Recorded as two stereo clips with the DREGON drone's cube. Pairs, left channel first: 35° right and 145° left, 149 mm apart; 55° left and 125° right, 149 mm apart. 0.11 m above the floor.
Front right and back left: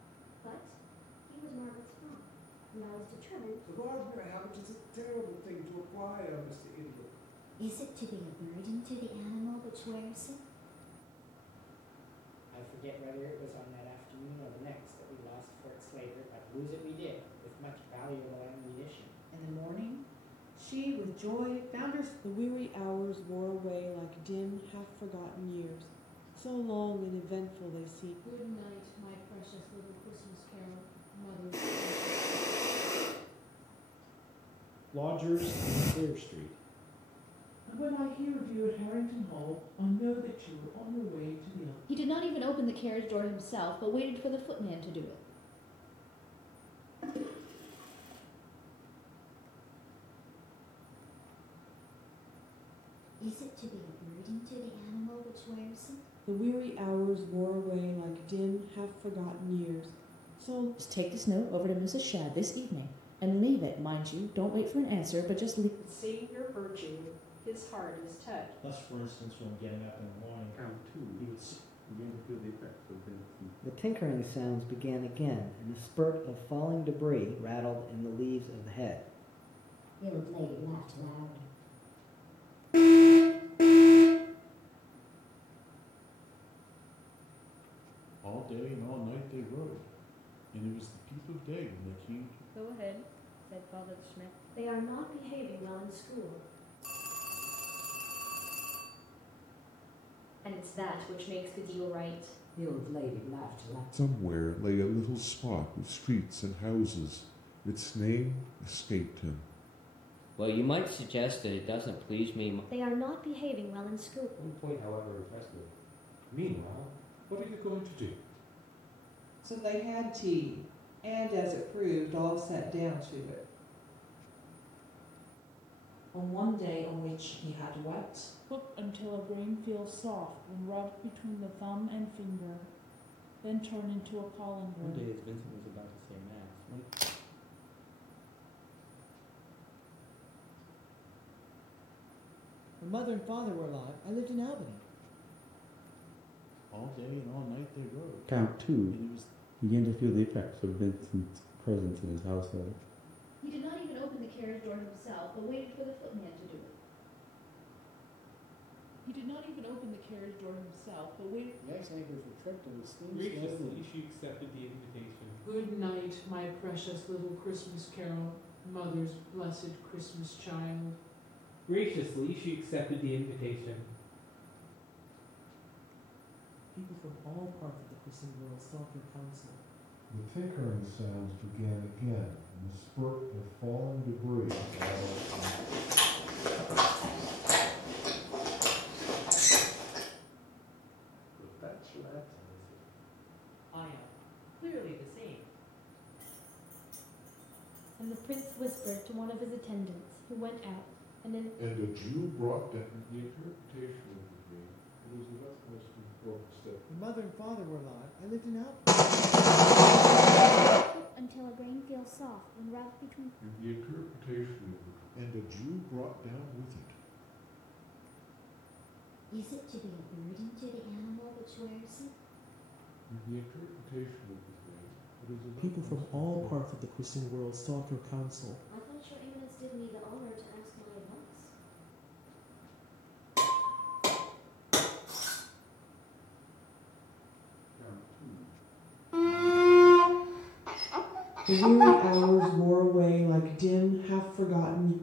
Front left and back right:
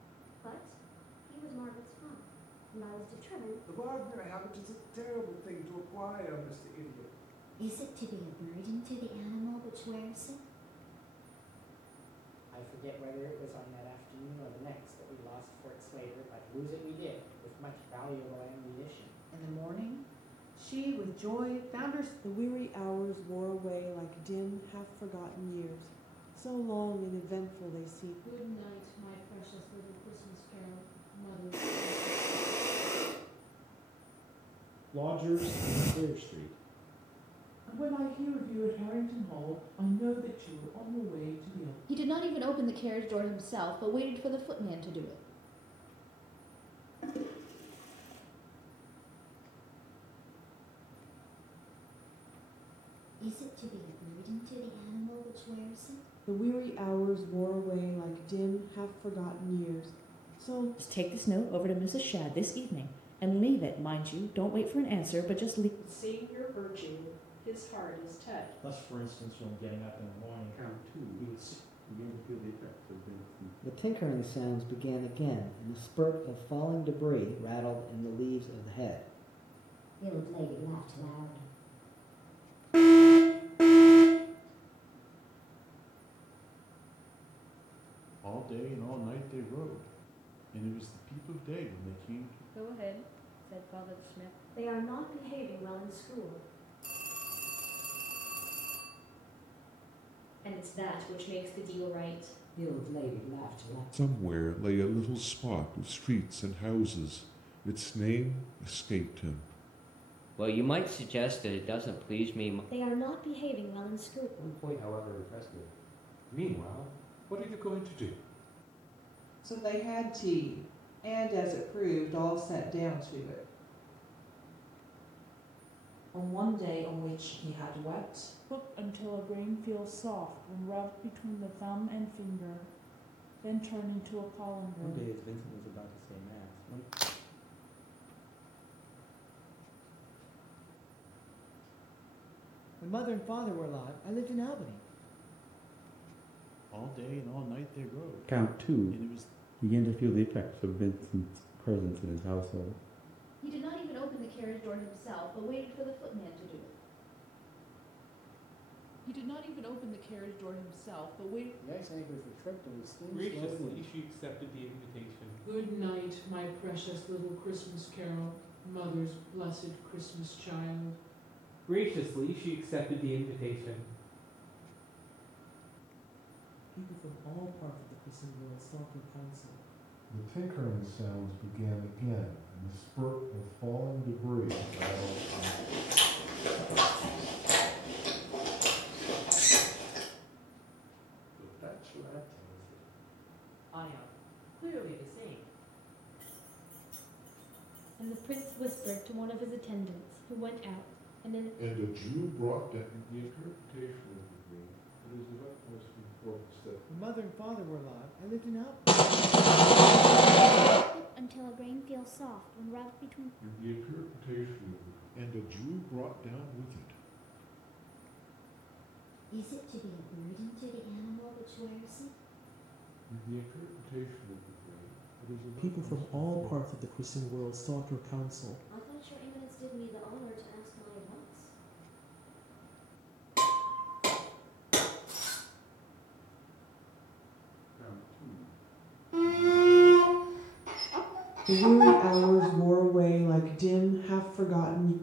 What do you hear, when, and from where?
0.4 s a woman speaking: 20° right, 4.5 m
3.7 s a man speaking: 25° right, 4.5 m
7.6 s a woman speaking: 160° right, 4.5 m
12.5 s a man speaking: 55° right, 5.5 m
19.3 s a woman speaking: 175° left, 3 m
22.2 s a woman speaking: 10° right, 1.5 m
28.2 s a woman speaking: 20° left, 3 m
31.5 s breathing: 5° left, 1.3 m
34.9 s a man speaking: 120° right, 1.6 m
37.7 s a woman speaking: 50° right, 3.5 m
41.9 s a woman speaking: 70° right, 2 m
47.0 s a toilet flushing: 90° left, 2 m
53.2 s a woman speaking: 100° right, 3 m
56.3 s a woman speaking: 110° left, 2 m
60.8 s a woman speaking: 115° left, 1.3 m
65.8 s a woman speaking: 40° left, 6.5 m
68.6 s a man speaking: 10° right, 2.5 m
70.5 s a man speaking: 120° right, 8.5 m
73.6 s a man speaking: 35° left, 1.6 m
80.0 s a woman speaking: 5° left, 7 m
82.7 s an alarm: 30° right, 3 m
88.2 s a man speaking: 25° right, 1.9 m
92.5 s a woman speaking: 165° right, 1.1 m
94.6 s a woman speaking: 15° right, 6 m
96.8 s a phone ringing: 60° left, 2 m
100.4 s a woman speaking: 45° left, 6.5 m
102.6 s a woman speaking: 40° left, 5.5 m
103.9 s a man speaking: 35° right, 1.1 m
110.4 s a man speaking: 20° right, 1.3 m
112.7 s a woman speaking: 65° left, 1.7 m
114.4 s a man speaking: 5° right, 2.5 m
116.3 s a man speaking: 145° left, 2.5 m
119.4 s a woman speaking: 110° left, 2.5 m
126.1 s a woman speaking: 70° right, 4 m
128.5 s a woman speaking: 175° left, 1.8 m
134.8 s a man speaking: 115° left, 1.8 m
136.9 s a crack: 155° left, 0.8 m
142.8 s a man speaking: 125° left, 1.4 m
146.7 s a man speaking: 30° right, 1.4 m
148.3 s a man speaking: 170° left, 1.5 m
153.4 s a woman speaking: 25° right, 5 m
159.1 s a woman speaking: 145° left, 2.5 m
161.6 s a man speaking: 125° left, 2 m
163.1 s a man speaking: 30° right, 3 m
165.4 s a woman speaking: 110° right, 8.5 m
171.7 s a man speaking: 45° right, 3.5 m
176.7 s a woman speaking: 65° left, 2.5 m
180.1 s a man speaking: 175° left, 4 m
184.5 s chewing: 30° left, 5 m
191.4 s a man speaking: 95° right, 7 m
193.7 s a man speaking: 70° right, 5.5 m
196.2 s keys jangling: 25° left, 5.5 m
198.0 s a woman speaking: 140° right, 2.5 m
201.6 s a man speaking: 155° right, 7 m
202.9 s a man speaking: 20° right, 6.5 m
206.9 s a man speaking: 65° right, 1.4 m
208.9 s sawing: 25° left, 0.9 m
210.9 s a woman speaking: 30° right, 1.1 m
213.4 s a man speaking: 120° right, 6.5 m
215.2 s a man speaking: 175° left, 1.8 m
219.3 s a woman speaking: 25° left, 3 m
223.1 s a man speaking: 90° right, 4 m
225.6 s a woman speaking: 175° right, 1.4 m
228.7 s a woman speaking: 5° left, 5.5 m
233.4 s breaking glass: 145° right, 8.5 m
237.8 s a man speaking: 5° right, 6 m
239.1 s a shout: 135° right, 2.5 m
241.5 s a woman speaking: 10° right, 3 m